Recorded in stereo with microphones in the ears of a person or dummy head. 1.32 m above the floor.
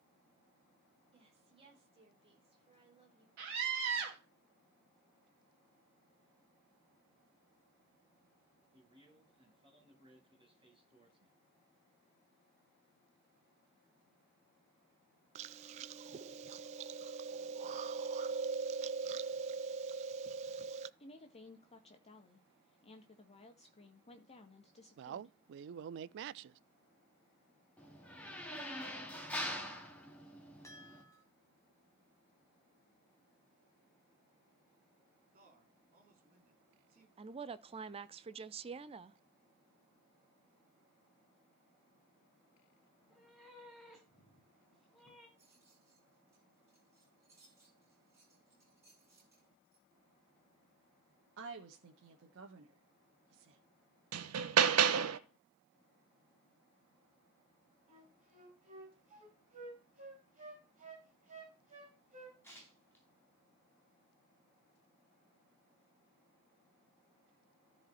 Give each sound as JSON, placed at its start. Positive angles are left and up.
{"t": 1.1, "sound": "a woman speaking", "side_deg": -30, "distance_m": 3.5}
{"t": 3.4, "sound": "a scream", "side_deg": -50, "distance_m": 1.7}
{"t": 8.7, "sound": "a man speaking", "side_deg": -25, "distance_m": 8.0}
{"t": 15.3, "sound": "chewing", "side_deg": -35, "distance_m": 0.5}
{"t": 21.0, "sound": "a woman speaking", "side_deg": 30, "distance_m": 1.9}
{"t": 25.0, "sound": "a man speaking", "side_deg": -60, "distance_m": 0.5}
{"t": 27.8, "sound": "a door slam", "side_deg": 10, "distance_m": 2.0}
{"t": 30.6, "sound": "a chime", "side_deg": 15, "distance_m": 2.5}
{"t": 35.3, "sound": "a man speaking", "side_deg": -45, "distance_m": 4.0}
{"t": 37.2, "sound": "a woman speaking", "side_deg": -30, "distance_m": 0.7}
{"t": 43.0, "sound": "a cat meowing", "side_deg": -5, "distance_m": 3.5}
{"t": 45.4, "sound": "keys jangling", "side_deg": -15, "distance_m": 9.5}
{"t": 51.4, "sound": "a woman speaking", "side_deg": -60, "distance_m": 1.4}
{"t": 54.1, "sound": "hammering", "side_deg": -75, "distance_m": 0.9}
{"t": 57.9, "sound": "a flute", "side_deg": -40, "distance_m": 4.0}
{"t": 62.4, "sound": "tearing paper", "side_deg": 10, "distance_m": 4.5}